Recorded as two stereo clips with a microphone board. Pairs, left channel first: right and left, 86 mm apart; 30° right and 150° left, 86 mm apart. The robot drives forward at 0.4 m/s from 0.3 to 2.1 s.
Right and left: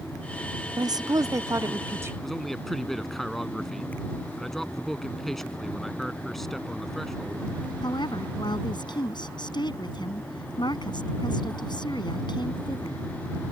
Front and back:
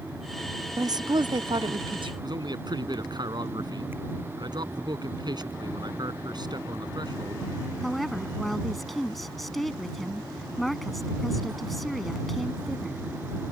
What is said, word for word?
But I suppose they thought it would be... It was only a pretty bit of chirography, and I dropped the book impatiently when I heard her step on the threshold. However, while these kings stayed with him, Marcus, the president of Syria, came thither.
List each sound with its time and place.
0.8 s a woman speaking: 110° left; by 2.1 s 150° left
2.2 s a man speaking: straight behind
7.8 s a woman speaking: 120° right